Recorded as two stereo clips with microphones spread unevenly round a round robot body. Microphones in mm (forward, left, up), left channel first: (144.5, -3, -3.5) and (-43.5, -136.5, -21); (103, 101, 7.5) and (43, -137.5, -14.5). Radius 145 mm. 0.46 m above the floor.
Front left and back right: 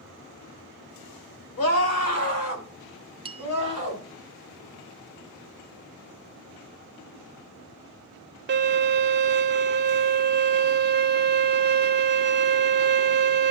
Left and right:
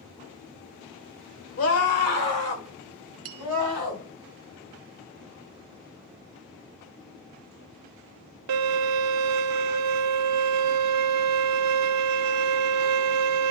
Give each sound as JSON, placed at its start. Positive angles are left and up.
{"t": 1.6, "sound": "a scream", "azimuth_deg": 55, "distance_m": 1.6}
{"t": 3.2, "sound": "a bell", "azimuth_deg": -75, "distance_m": 1.4}
{"t": 8.5, "sound": "a violin", "azimuth_deg": -100, "distance_m": 0.7}